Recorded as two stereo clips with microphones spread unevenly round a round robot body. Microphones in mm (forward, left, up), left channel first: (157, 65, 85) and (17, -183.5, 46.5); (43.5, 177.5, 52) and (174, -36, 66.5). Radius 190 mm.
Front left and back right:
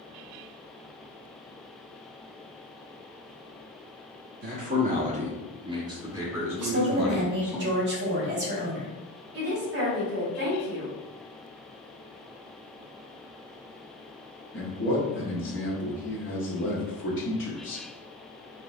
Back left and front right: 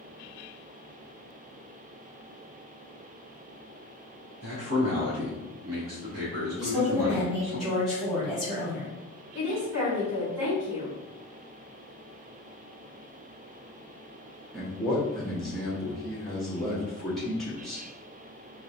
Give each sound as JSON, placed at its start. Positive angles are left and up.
{"t": 4.4, "sound": "a man speaking", "azimuth_deg": -115, "distance_m": 1.4}
{"t": 6.6, "sound": "a woman speaking", "azimuth_deg": -150, "distance_m": 1.5}
{"t": 9.3, "sound": "a woman speaking", "azimuth_deg": -145, "distance_m": 1.9}
{"t": 14.5, "sound": "a man speaking", "azimuth_deg": 40, "distance_m": 1.3}